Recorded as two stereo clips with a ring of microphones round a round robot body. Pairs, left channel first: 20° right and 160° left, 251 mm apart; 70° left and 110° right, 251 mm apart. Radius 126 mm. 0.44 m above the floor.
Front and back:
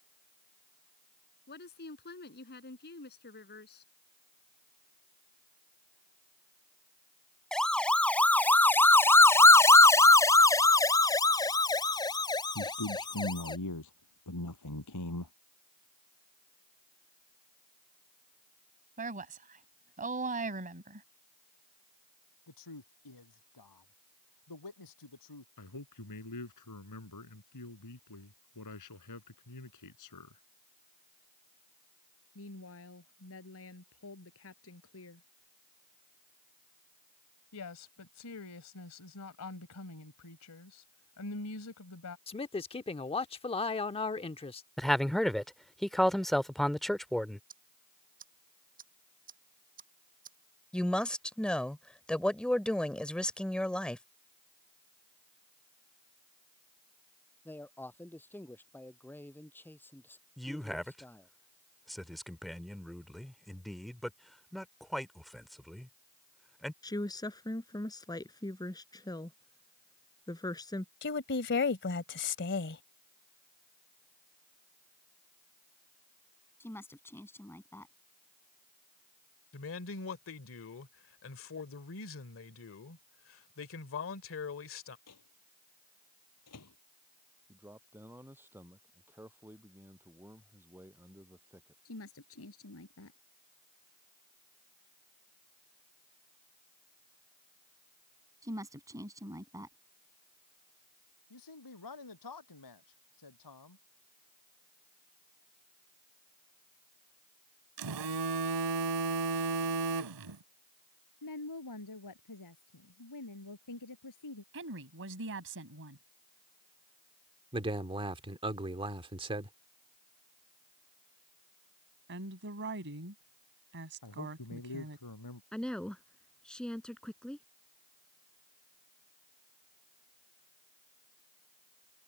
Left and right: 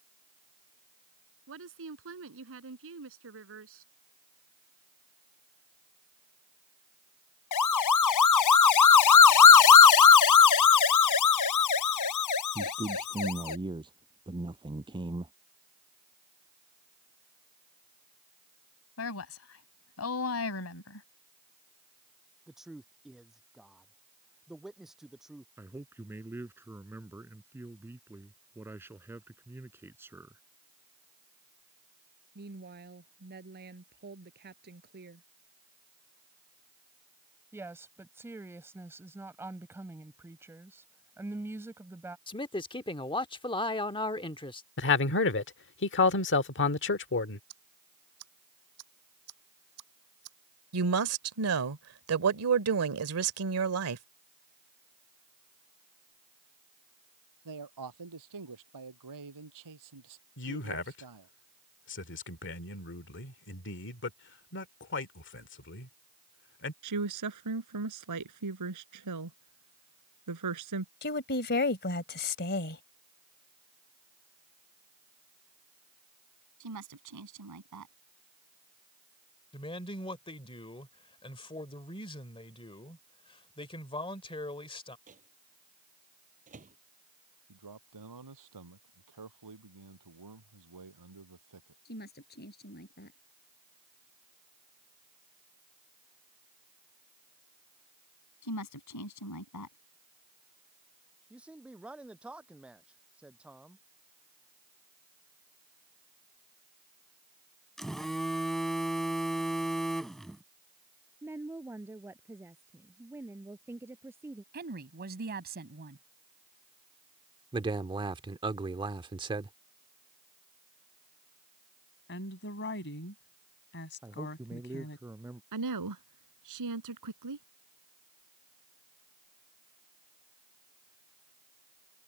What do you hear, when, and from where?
1.5 s a woman speaking: 75° right
7.5 s a siren: 65° left; by 13.6 s 50° left
12.6 s a man speaking: 40° right
19.0 s a woman speaking: 100° left
22.5 s a man speaking: 25° right
25.6 s a man speaking: 30° right
32.4 s a woman speaking: 60° right
37.5 s a woman speaking: 35° right
42.3 s a man speaking: 20° left
44.8 s a man speaking: 65° left
47.5 s ticking: 145° right
50.7 s a woman speaking: 110° right
57.5 s a man speaking: 105° right
60.4 s a man speaking: 65° left
66.8 s a woman speaking: 100° right
71.0 s a woman speaking: 20° left
76.6 s a woman speaking: 105° right
79.5 s a man speaking: straight ahead
85.1 s a microwave: 50° right
87.5 s a man speaking: 120° right
91.8 s a woman speaking: 15° left
98.4 s a woman speaking: 80° left
101.3 s a man speaking: 25° right
107.8 s a phone buzzing: 155° left
111.2 s a woman speaking: 30° right
114.5 s a woman speaking: 165° right
117.5 s a man speaking: 160° right
122.1 s a woman speaking: 110° left
124.0 s a man speaking: 30° right
125.5 s a woman speaking: 110° right